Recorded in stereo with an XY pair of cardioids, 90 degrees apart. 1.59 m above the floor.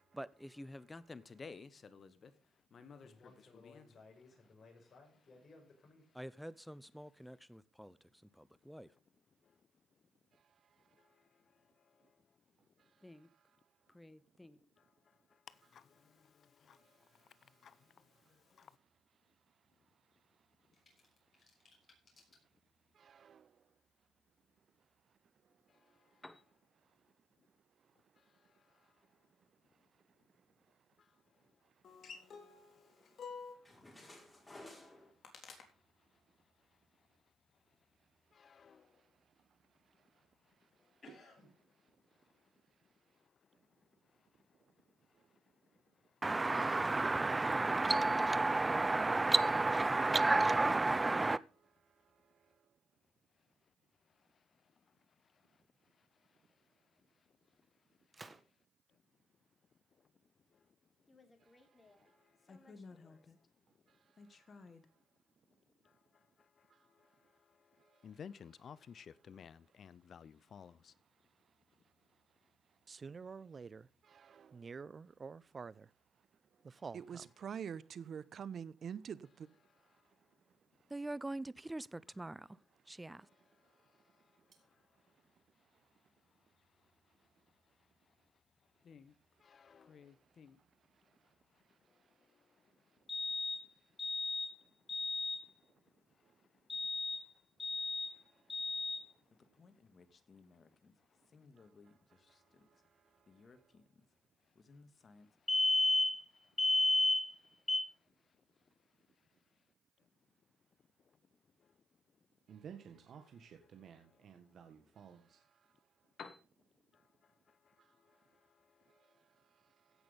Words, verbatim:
But if you have got them today, said Elizabeth, my mother's purpose will be answered. Anxieties have been laid aside. The idea of becoming... I have had some small connection with politics and public life. Think, pray, think. I could not help it. I tried. Inventions often shift demand and value follows. Sooner or later, nearer or farther, the fall It was come. prior to her coming into the... Po- so you're going to Petersburg tomorrow? She asked. Think, pray, think. The Americans singularly distanced the Europeans was in the science Inventions often shift demand and value follows.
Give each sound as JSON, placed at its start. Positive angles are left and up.
{"t": 0.1, "sound": "a man speaking", "azimuth_deg": -5, "distance_m": 0.7}
{"t": 3.0, "sound": "a man speaking", "azimuth_deg": 45, "distance_m": 6.5}
{"t": 6.2, "sound": "a man speaking", "azimuth_deg": 5, "distance_m": 0.7}
{"t": 13.0, "sound": "a woman speaking", "azimuth_deg": 15, "distance_m": 1.2}
{"t": 15.5, "sound": "ticking", "azimuth_deg": 60, "distance_m": 0.6}
{"t": 20.7, "sound": "a crack", "azimuth_deg": 45, "distance_m": 5.5}
{"t": 26.2, "sound": "a piano", "azimuth_deg": 20, "distance_m": 0.9}
{"t": 31.8, "sound": "a guitar", "azimuth_deg": 60, "distance_m": 3.0}
{"t": 33.6, "sound": "a splash", "azimuth_deg": 20, "distance_m": 4.5}
{"t": 35.2, "sound": "a pop", "azimuth_deg": 60, "distance_m": 3.5}
{"t": 41.0, "sound": "a cough", "azimuth_deg": 45, "distance_m": 9.5}
{"t": 46.2, "sound": "a doorbell", "azimuth_deg": -15, "distance_m": 0.5}
{"t": 58.1, "sound": "a gunshot", "azimuth_deg": -20, "distance_m": 1.3}
{"t": 61.1, "sound": "a woman speaking", "azimuth_deg": 30, "distance_m": 3.5}
{"t": 62.5, "sound": "a woman speaking", "azimuth_deg": 45, "distance_m": 1.6}
{"t": 68.0, "sound": "a man speaking", "azimuth_deg": 60, "distance_m": 0.6}
{"t": 72.9, "sound": "a man speaking", "azimuth_deg": -35, "distance_m": 0.5}
{"t": 76.9, "sound": "a woman speaking", "azimuth_deg": -55, "distance_m": 0.8}
{"t": 80.9, "sound": "a woman speaking", "azimuth_deg": -10, "distance_m": 0.5}
{"t": 84.5, "sound": "cutlery clinking", "azimuth_deg": -50, "distance_m": 5.0}
{"t": 88.8, "sound": "a woman speaking", "azimuth_deg": 60, "distance_m": 1.1}
{"t": 93.1, "sound": "a fire alarm", "azimuth_deg": 30, "distance_m": 5.5}
{"t": 99.3, "sound": "a man speaking", "azimuth_deg": 45, "distance_m": 1.8}
{"t": 105.5, "sound": "a fire alarm", "azimuth_deg": 20, "distance_m": 2.5}
{"t": 112.5, "sound": "a man speaking", "azimuth_deg": -60, "distance_m": 1.7}
{"t": 116.2, "sound": "a piano", "azimuth_deg": 55, "distance_m": 1.6}